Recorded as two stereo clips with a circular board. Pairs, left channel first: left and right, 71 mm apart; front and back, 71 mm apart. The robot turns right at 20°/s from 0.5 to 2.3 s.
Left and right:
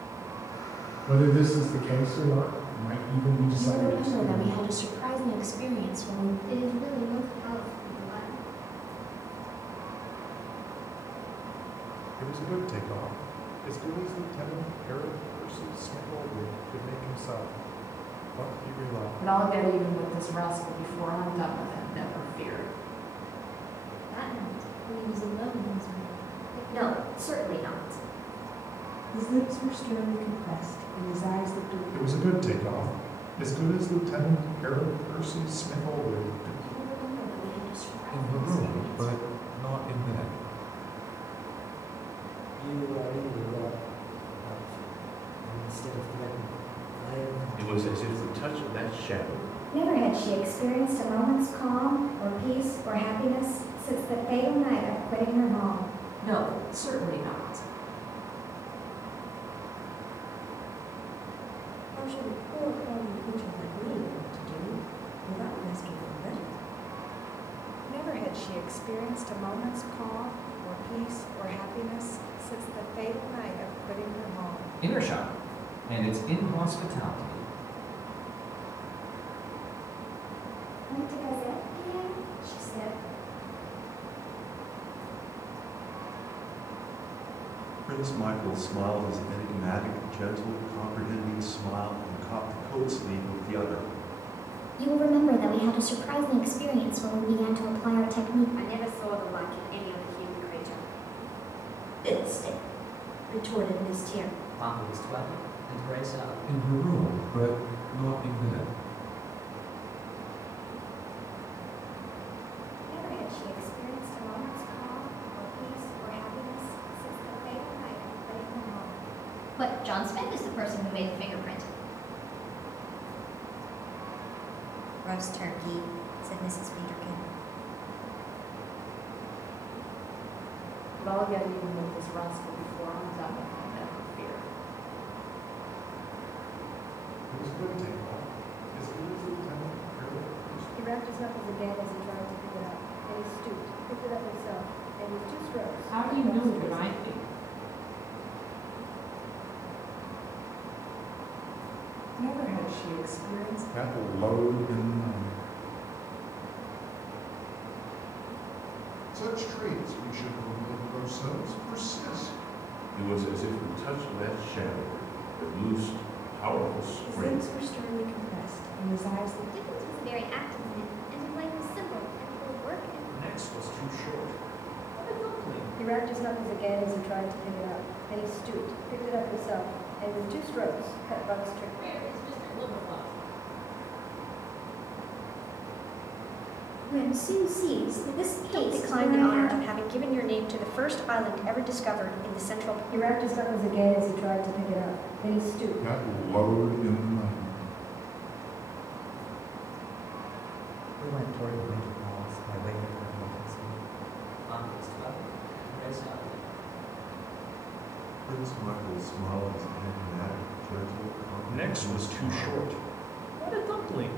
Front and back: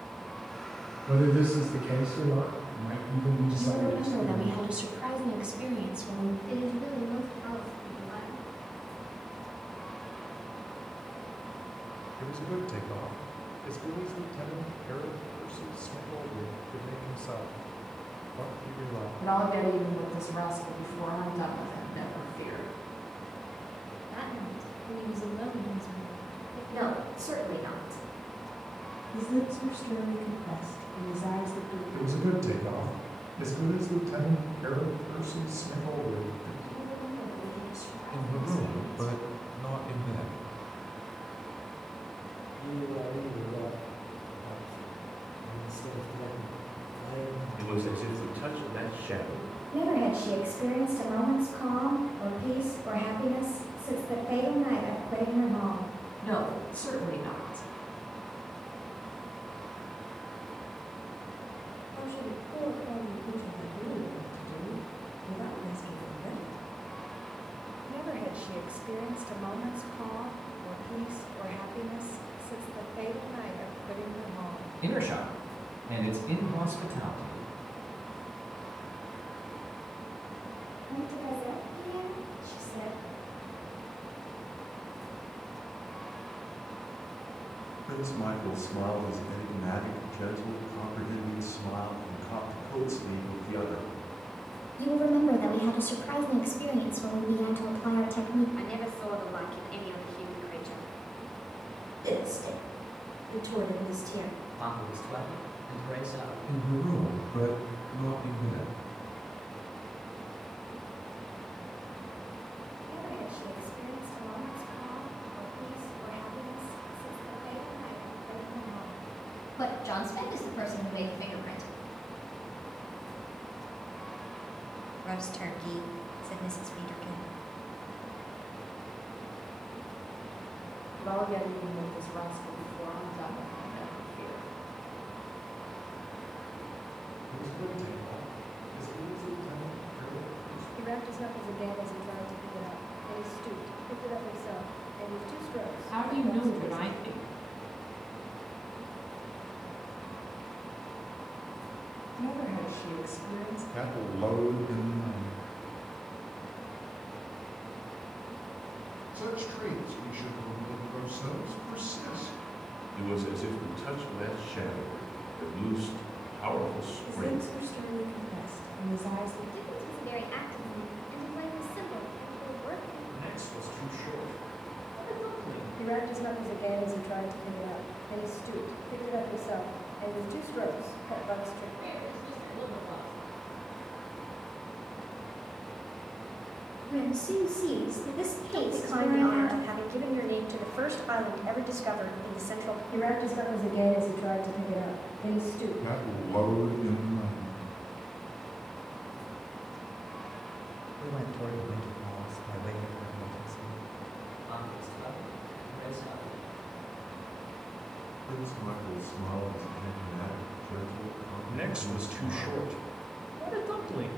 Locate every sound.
1.1 s a man speaking: 140° right, 1.6 m; by 4.6 s 115° right, 1.6 m
3.6 s a woman speaking: 110° right, 2 m
6.5 s a woman speaking: 90° right, 3.5 m
12.2 s a man speaking: 50° left, 1.0 m
19.2 s a woman speaking: 30° left, 2.5 m
24.1 s a woman speaking: 95° left, 2 m
26.7 s a woman speaking: 155° right, 3 m
29.1 s a woman speaking: 50° left, 2.0 m
31.9 s a man speaking: 175° left, 1.7 m
36.6 s a woman speaking: 15° right, 2.5 m
38.1 s a man speaking: 65° right, 0.9 m
42.6 s a man speaking: 30° left, 3 m
47.6 s a man speaking: 155° right, 1.4 m
49.7 s a woman speaking: 140° right, 1.4 m
56.2 s a woman speaking: 70° right, 2.5 m
62.0 s a woman speaking: straight ahead, 1.8 m
67.9 s a woman speaking: 155° left, 0.9 m
74.8 s a man speaking: 135° left, 2.5 m
80.9 s a woman speaking: 145° right, 4 m
87.9 s a man speaking: 10° right, 1.7 m
94.8 s a woman speaking: 35° left, 1.4 m
98.6 s a woman speaking: 70° left, 1.5 m
102.0 s a woman speaking: 160° left, 1.9 m
104.6 s a man speaking: 110° right, 2 m
106.5 s a man speaking: 25° left, 3.5 m
112.9 s a woman speaking: 140° left, 1.4 m
119.6 s a woman speaking: 30° left, 3 m
125.0 s a woman speaking: 75° right, 1.2 m
131.0 s a woman speaking: 45° left, 1.1 m
137.3 s a man speaking: 160° left, 2 m
140.8 s a woman speaking: 100° right, 1.0 m
145.9 s a woman speaking: 95° right, 2 m
152.2 s a woman speaking: 45° right, 1.7 m
153.7 s a man speaking: 80° left, 1.3 m
159.1 s a man speaking: 115° right, 2.5 m
162.9 s a man speaking: 95° right, 2 m
167.1 s a woman speaking: 160° left, 1.6 m
169.5 s a woman speaking: 25° left, 1.0 m
173.1 s a man speaking: 135° right, 3.5 m
175.8 s a woman speaking: 20° left, 1.4 m
181.8 s a woman speaking: 125° right, 3.5 m
186.9 s a woman speaking: 75° left, 3 m
188.5 s a woman speaking: straight behind, 1.2 m
192.9 s a woman speaking: 35° right, 1.8 m
195.8 s a man speaking: 35° left, 2.0 m
201.0 s a man speaking: 85° right, 1.1 m
204.5 s a man speaking: 130° right, 3 m
208.3 s a man speaking: 55° right, 2 m
211.5 s a man speaking: 130° right, 1.0 m